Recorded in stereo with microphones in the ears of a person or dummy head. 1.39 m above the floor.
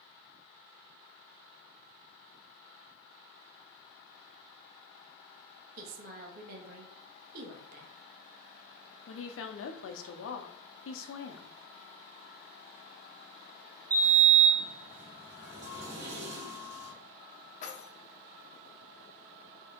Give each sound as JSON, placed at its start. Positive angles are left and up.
{"t": 5.8, "sound": "a woman speaking", "side_deg": -50, "distance_m": 1.3}
{"t": 9.1, "sound": "a woman speaking", "side_deg": 85, "distance_m": 0.8}
{"t": 13.9, "sound": "a sliding door", "side_deg": -10, "distance_m": 2.0}
{"t": 17.6, "sound": "keys jangling", "side_deg": 50, "distance_m": 0.9}